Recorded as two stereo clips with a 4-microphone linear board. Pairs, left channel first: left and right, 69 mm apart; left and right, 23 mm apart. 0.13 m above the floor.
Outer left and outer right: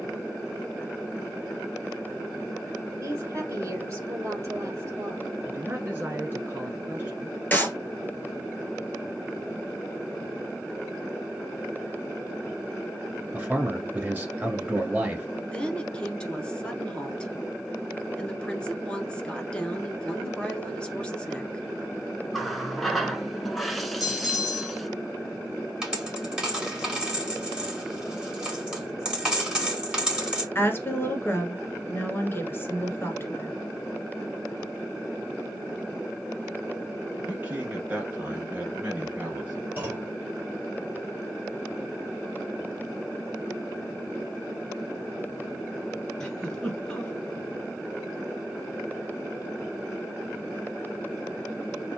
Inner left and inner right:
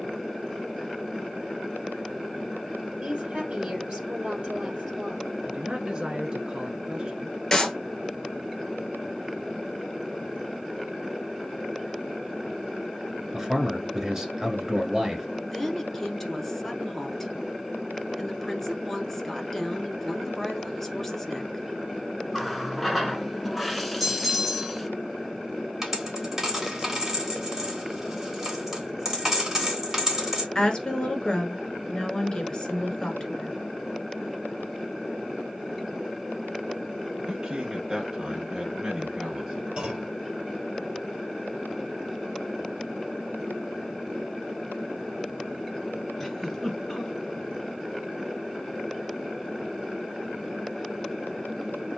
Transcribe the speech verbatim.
These happy years were not to last long. I do not desire to call in question. A farmer with his out-of-door life. Then it came to a sudden halt, and the prince at once got down and flung the bridle on his horse's neck. As for the little grub, no one gave a single thought to her. The king at that time had many palaces.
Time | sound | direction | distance
3.0 | a woman speaking | 40° right (ahead or behind) | 3 m
5.4 | a man speaking | 25° right (ahead or behind) | 1.2 m
7.5 | a clap | 25° left (ahead or behind) | 1.6 m
13.3 | a man speaking | 25° right (ahead or behind) | 1.5 m
15.5 | a woman speaking | 15° left (ahead or behind) | 1.5 m
22.3 | a running tap | 5° left (ahead or behind) | 0.8 m
24.0 | a bell | centre (ahead or behind) | 1.1 m
25.8 | a dropped coin | 10° right (ahead or behind) | 3 m
30.6 | a woman speaking | 35° left (ahead or behind) | 1.7 m
37.3 | a man speaking | 20° right (ahead or behind) | 1.8 m
39.8 | a clunk | 30° right (ahead or behind) | 3 m
46.2 | a giggle | 10° left (ahead or behind) | 1.9 m